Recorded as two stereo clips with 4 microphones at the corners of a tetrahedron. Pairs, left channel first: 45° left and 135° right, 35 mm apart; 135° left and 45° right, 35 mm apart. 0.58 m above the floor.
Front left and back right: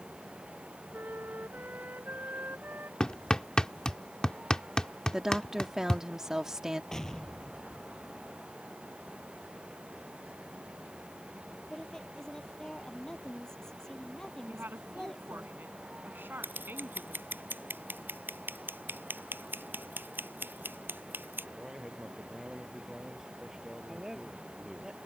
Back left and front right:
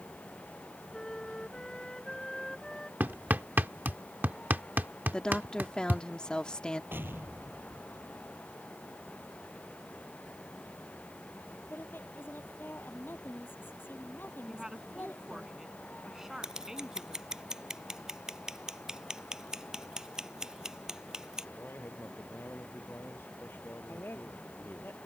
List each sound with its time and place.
0.9 s a flute: 155° right
3.0 s hammering: 25° right
5.1 s a woman speaking: 165° left
6.9 s an explosion: 30° right
11.7 s a woman speaking: 115° left
14.5 s a woman speaking: 120° right
16.4 s scissors: 120° right
21.6 s a man speaking: 145° left
23.9 s a woman speaking: 145° left